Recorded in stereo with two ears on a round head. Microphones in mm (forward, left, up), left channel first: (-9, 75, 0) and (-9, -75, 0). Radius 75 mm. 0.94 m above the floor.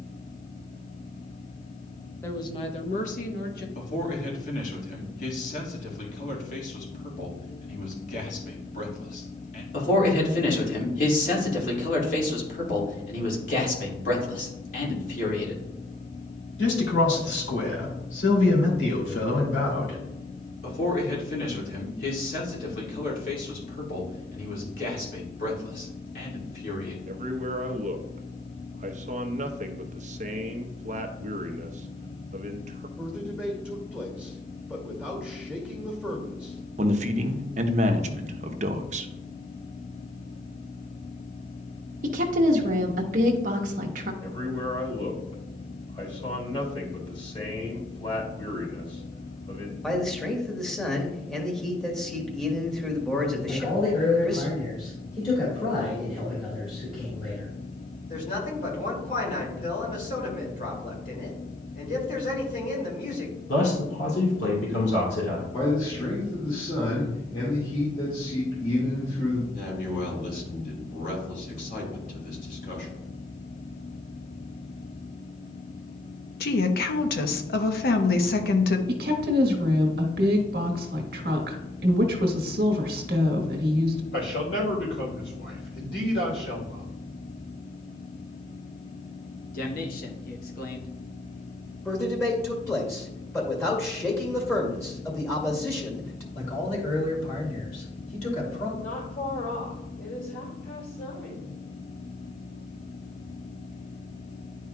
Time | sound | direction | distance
2.2 | a woman speaking | 15° left (ahead or behind) | 0.7 m
3.8 | a man speaking | 50° left (ahead or behind) | 1.8 m
9.7 | a man speaking | 55° left (ahead or behind) | 2.5 m
16.6 | a man speaking | 85° left | 3 m
20.6 | a man speaking | 60° left (ahead or behind) | 2.5 m
27.1 | a man speaking | 50° right (ahead or behind) | 0.8 m
33.0 | a man speaking | 10° left (ahead or behind) | 1.7 m
36.8 | a man speaking | 45° right (ahead or behind) | 0.7 m
42.0 | a woman speaking | 55° right (ahead or behind) | 1.0 m
44.2 | a man speaking | 35° left (ahead or behind) | 2.5 m
49.8 | a man speaking | 5° left (ahead or behind) | 1.4 m
53.5 | a man speaking | 30° left (ahead or behind) | 2.5 m
58.1 | a man speaking | 50° left (ahead or behind) | 2.5 m
63.5 | a man speaking | 75° left (ahead or behind) | 3 m
65.5 | a man speaking | 30° left (ahead or behind) | 1.8 m
69.5 | a man speaking | 60° left (ahead or behind) | 3.5 m
76.4 | a woman speaking | 65° left (ahead or behind) | 0.9 m
78.9 | a woman speaking | 70° right (ahead or behind) | 1.5 m
84.1 | a man speaking | 80° left | 3.5 m
89.5 | a man speaking | 65° left (ahead or behind) | 1.3 m
91.8 | a man speaking | 20° left (ahead or behind) | 1.8 m
96.3 | a man speaking | 50° left (ahead or behind) | 2.5 m
98.8 | a woman speaking | 65° left (ahead or behind) | 3.5 m